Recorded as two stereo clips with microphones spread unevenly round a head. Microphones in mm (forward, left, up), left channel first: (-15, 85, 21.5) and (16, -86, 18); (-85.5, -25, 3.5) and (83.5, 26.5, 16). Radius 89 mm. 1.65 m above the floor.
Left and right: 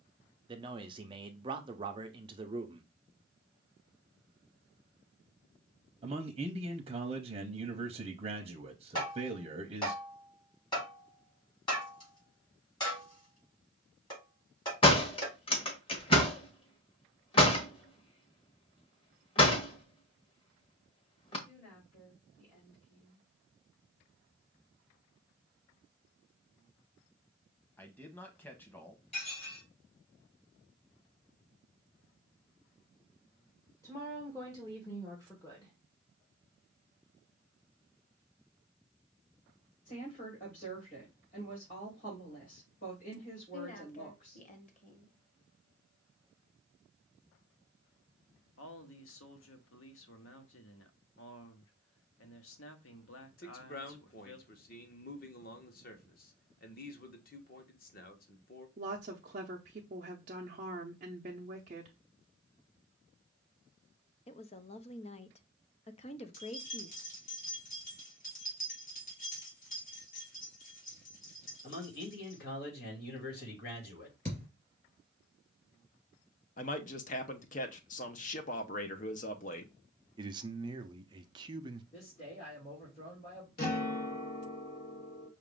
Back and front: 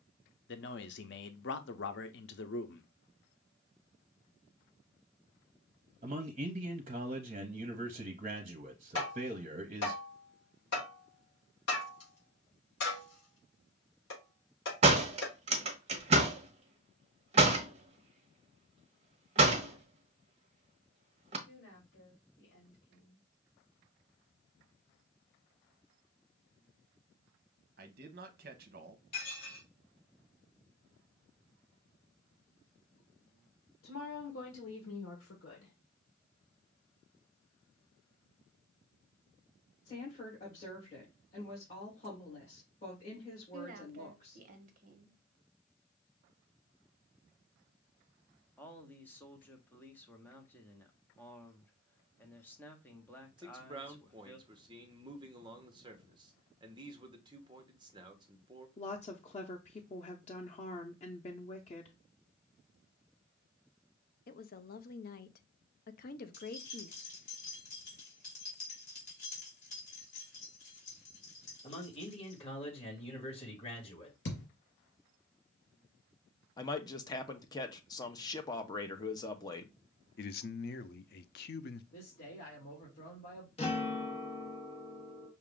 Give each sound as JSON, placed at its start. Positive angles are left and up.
{"t": 0.5, "sound": "a man speaking", "azimuth_deg": -140, "distance_m": 0.6}
{"t": 6.0, "sound": "a man speaking", "azimuth_deg": -25, "distance_m": 0.6}
{"t": 8.9, "sound": "tapping", "azimuth_deg": 165, "distance_m": 3.5}
{"t": 14.8, "sound": "a door slam", "azimuth_deg": 50, "distance_m": 1.1}
{"t": 21.5, "sound": "a woman speaking", "azimuth_deg": 160, "distance_m": 3.5}
{"t": 27.8, "sound": "a man speaking", "azimuth_deg": 25, "distance_m": 0.8}
{"t": 29.1, "sound": "dishes clattering", "azimuth_deg": 155, "distance_m": 4.5}
{"t": 33.8, "sound": "a woman speaking", "azimuth_deg": 175, "distance_m": 1.4}
{"t": 39.9, "sound": "a woman speaking", "azimuth_deg": 150, "distance_m": 3.0}
{"t": 43.5, "sound": "a woman speaking", "azimuth_deg": 55, "distance_m": 1.1}
{"t": 48.6, "sound": "a man speaking", "azimuth_deg": 115, "distance_m": 1.2}
{"t": 53.4, "sound": "a man speaking", "azimuth_deg": 75, "distance_m": 1.0}
{"t": 58.8, "sound": "a woman speaking", "azimuth_deg": -115, "distance_m": 0.6}
{"t": 64.3, "sound": "a woman speaking", "azimuth_deg": 155, "distance_m": 0.6}
{"t": 66.3, "sound": "keys jangling", "azimuth_deg": 145, "distance_m": 3.0}
{"t": 71.6, "sound": "a man speaking", "azimuth_deg": 135, "distance_m": 2.5}
{"t": 74.2, "sound": "a thud", "azimuth_deg": 175, "distance_m": 3.0}
{"t": 76.6, "sound": "a man speaking", "azimuth_deg": 130, "distance_m": 0.7}
{"t": 80.2, "sound": "a man speaking", "azimuth_deg": -140, "distance_m": 0.5}
{"t": 81.9, "sound": "a man speaking", "azimuth_deg": 155, "distance_m": 3.0}
{"t": 83.6, "sound": "a guitar", "azimuth_deg": 140, "distance_m": 1.4}